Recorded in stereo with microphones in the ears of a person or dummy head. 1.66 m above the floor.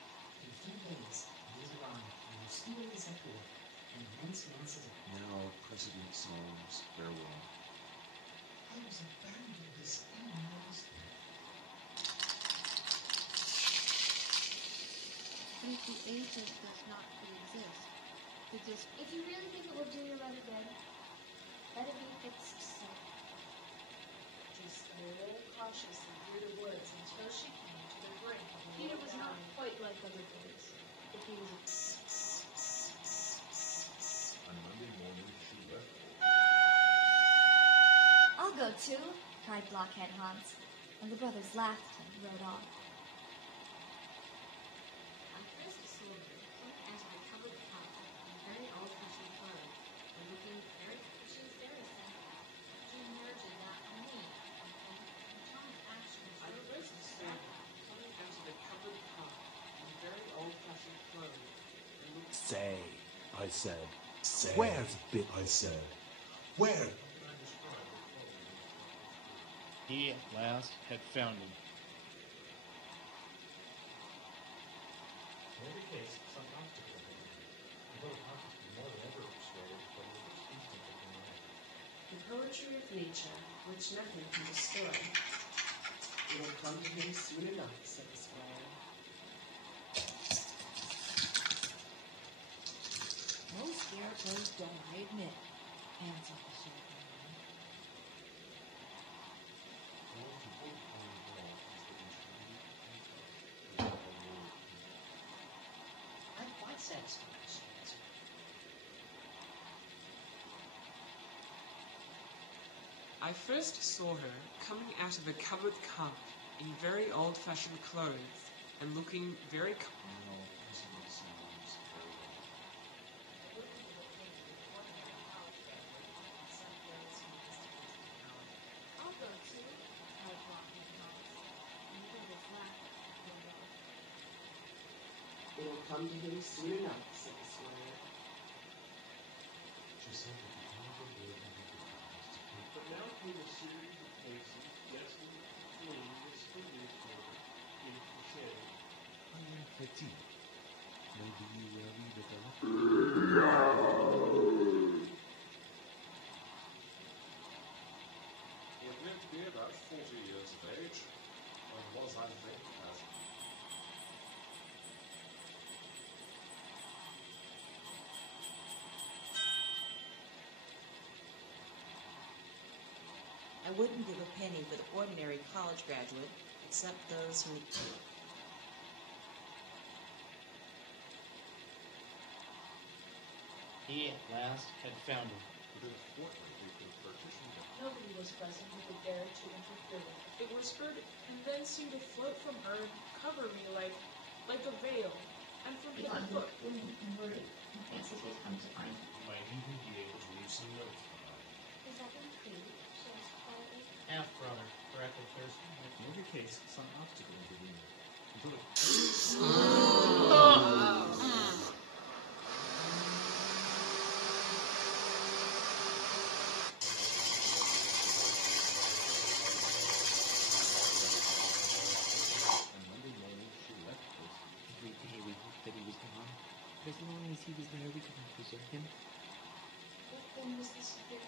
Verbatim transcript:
In a few days, he has arrived and will steal his headquarters and immense masses of... Now, President Psalms, farewell. I was abandoned this enormous... If the atheist does not exist, it just... If you really think it will do you let it dead, let it be fixed soon. Just a little cautiously through the woods until she came to the brink of the Peter was not quite like other boys. If he was... On Monday morning, she left. I'll go too, cried Blockhead Hans, and the brothers laughed and rode on. On Thursday morning, Clint as I covered the house in very old-fashioned clothes, and looking very fishing very sad, she emerged that on me, and Tom actually I dressed the same. Clint entered the covered car in very old-fashioned clothes, and looked... Say, I said. Say. Where's Bit? I said. Where? He at last had found him. In every case, some obstacle had been made. The little Hans was more than ever persuaded that the first instinct had been right. The poetry of nature, which nothing can destroy. It will come to him soon enough, said the squire. Most scarecrows don't, I admit, answered the sheriff. I'm quite satisfied, she answered. I first saw her coming out of a covered cart in very old-fashioned clothes and looking very comfortable. It will come to him soon enough, said the squire. She said that the hour of the But now came a series of cases, guessing, fleeing, the spindles quarter, in Clichet. I am fatigued. Maybe you will read it It lived to be about forty years of age, and was, I think, as I wouldn't give a penny for the ordinary college graduate, except those who... He at last had found him. Nobody was present who could dare to interfere. It whispered, and then seemed to float from her and cover me like, like a veil, and from head to foot. When he converted, he fancied he had come to find him. He might even be able to leave some notes behind. Is that included? Half-brother, correctly, Thurston. In every case, some obstacle intervened. Until it... On Monday morning, she left us. Every day we hoped that he was gone. But as long as he was there, we could not preserve him. What then was the secret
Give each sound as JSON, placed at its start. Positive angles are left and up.
{"t": 0.4, "sound": "a man speaking", "side_deg": 40, "distance_m": 8.0}
{"t": 5.1, "sound": "a man speaking", "side_deg": -50, "distance_m": 1.0}
{"t": 8.7, "sound": "a man speaking", "side_deg": 25, "distance_m": 7.5}
{"t": 10.9, "sound": "ticking", "side_deg": -15, "distance_m": 1.0}
{"t": 13.5, "sound": "frying", "side_deg": 5, "distance_m": 1.2}
{"t": 15.6, "sound": "a woman speaking", "side_deg": -65, "distance_m": 0.7}
{"t": 19.0, "sound": "a woman speaking", "side_deg": -5, "distance_m": 3.5}
{"t": 24.5, "sound": "a woman speaking", "side_deg": 30, "distance_m": 5.0}
{"t": 28.7, "sound": "a woman speaking", "side_deg": 20, "distance_m": 5.5}
{"t": 31.7, "sound": "an alarm clock", "side_deg": 50, "distance_m": 3.5}
{"t": 34.4, "sound": "a man speaking", "side_deg": 45, "distance_m": 5.5}
{"t": 36.2, "sound": "a flute", "side_deg": -30, "distance_m": 1.6}
{"t": 38.4, "sound": "a woman speaking", "side_deg": -15, "distance_m": 1.3}
{"t": 45.3, "sound": "a woman speaking", "side_deg": 75, "distance_m": 3.0}
{"t": 51.2, "sound": "a woman speaking", "side_deg": 45, "distance_m": 5.5}
{"t": 56.4, "sound": "a woman speaking", "side_deg": 35, "distance_m": 3.5}
{"t": 62.3, "sound": "a man speaking", "side_deg": 0, "distance_m": 0.6}
{"t": 64.2, "sound": "a man speaking", "side_deg": -70, "distance_m": 2.0}
{"t": 67.0, "sound": "a man speaking", "side_deg": 35, "distance_m": 5.5}
{"t": 69.9, "sound": "a man speaking", "side_deg": -40, "distance_m": 0.6}
{"t": 75.6, "sound": "a man speaking", "side_deg": 25, "distance_m": 7.0}
{"t": 82.1, "sound": "a woman speaking", "side_deg": 70, "distance_m": 3.0}
{"t": 84.3, "sound": "typing on a keyboard", "side_deg": 40, "distance_m": 8.0}
{"t": 86.3, "sound": "a woman speaking", "side_deg": 60, "distance_m": 4.0}
{"t": 89.9, "sound": "tearing paper", "side_deg": -25, "distance_m": 1.8}
{"t": 93.5, "sound": "a woman speaking", "side_deg": -25, "distance_m": 1.0}
{"t": 100.1, "sound": "a man speaking", "side_deg": 25, "distance_m": 8.5}
{"t": 103.8, "sound": "tapping", "side_deg": -20, "distance_m": 1.1}
{"t": 106.4, "sound": "a man speaking", "side_deg": 25, "distance_m": 5.0}
{"t": 113.2, "sound": "a woman speaking", "side_deg": 85, "distance_m": 1.2}
{"t": 120.0, "sound": "a man speaking", "side_deg": 45, "distance_m": 7.0}
{"t": 123.4, "sound": "a woman speaking", "side_deg": 20, "distance_m": 6.5}
{"t": 129.0, "sound": "a woman speaking", "side_deg": 55, "distance_m": 1.3}
{"t": 135.6, "sound": "a woman speaking", "side_deg": 15, "distance_m": 4.5}
{"t": 140.0, "sound": "a man speaking", "side_deg": 10, "distance_m": 4.5}
{"t": 142.7, "sound": "a man speaking", "side_deg": 30, "distance_m": 3.0}
{"t": 149.3, "sound": "a man speaking", "side_deg": 70, "distance_m": 0.9}
{"t": 152.6, "sound": "a scream", "side_deg": 65, "distance_m": 0.8}
{"t": 158.8, "sound": "a man speaking", "side_deg": 60, "distance_m": 3.0}
{"t": 163.1, "sound": "a bell", "side_deg": 5, "distance_m": 1.8}
{"t": 169.3, "sound": "a chime", "side_deg": 50, "distance_m": 6.5}
{"t": 173.6, "sound": "a woman speaking", "side_deg": -55, "distance_m": 1.3}
{"t": 177.7, "sound": "a gunshot", "side_deg": 20, "distance_m": 8.0}
{"t": 183.9, "sound": "a man speaking", "side_deg": -30, "distance_m": 1.5}
{"t": 185.7, "sound": "a man speaking", "side_deg": 80, "distance_m": 1.2}
{"t": 187.7, "sound": "a woman speaking", "side_deg": 25, "distance_m": 8.5}
{"t": 190.4, "sound": "a woman speaking", "side_deg": 50, "distance_m": 2.5}
{"t": 195.9, "sound": "a woman speaking", "side_deg": 20, "distance_m": 7.0}
{"t": 199.1, "sound": "a man speaking", "side_deg": 45, "distance_m": 8.5}
{"t": 201.8, "sound": "a woman speaking", "side_deg": -5, "distance_m": 3.0}
{"t": 204.1, "sound": "a man speaking", "side_deg": 35, "distance_m": 6.5}
{"t": 206.0, "sound": "a man speaking", "side_deg": 55, "distance_m": 1.8}
{"t": 208.8, "sound": "a gasp", "side_deg": -70, "distance_m": 0.8}
{"t": 211.6, "sound": "a blender", "side_deg": -65, "distance_m": 0.8}
{"t": 216.8, "sound": "boiling", "side_deg": 55, "distance_m": 4.0}
{"t": 222.7, "sound": "a man speaking", "side_deg": 65, "distance_m": 1.2}
{"t": 224.7, "sound": "a man speaking", "side_deg": 5, "distance_m": 1.0}
{"t": 230.1, "sound": "a woman speaking", "side_deg": 40, "distance_m": 6.0}